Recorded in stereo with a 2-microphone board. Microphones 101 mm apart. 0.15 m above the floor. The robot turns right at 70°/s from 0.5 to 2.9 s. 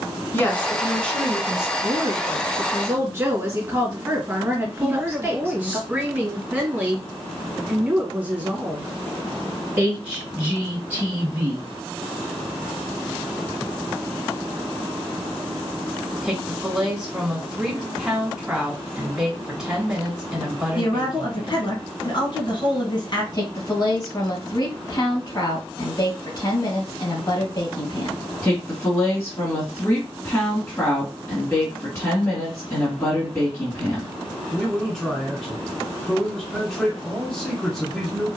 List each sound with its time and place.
0.3 s a woman speaking: 20° left (ahead or behind), 1.1 m; by 1.7 s 10° right (ahead or behind), 1.1 m
1.8 s a woman speaking: 115° right, 1.5 m; by 5.8 s 40° right, 1.5 m
4.8 s a woman speaking: 15° right (ahead or behind), 1.4 m
9.8 s a woman speaking: 25° right (ahead or behind), 1.5 m
16.2 s a woman speaking: 5° right (ahead or behind), 1.7 m
20.8 s a woman speaking: 50° left (ahead or behind), 1.6 m
23.3 s a woman speaking: 45° left (ahead or behind), 2.5 m
28.4 s a woman speaking: 25° left (ahead or behind), 1.5 m
34.5 s a man speaking: 5° left (ahead or behind), 1.7 m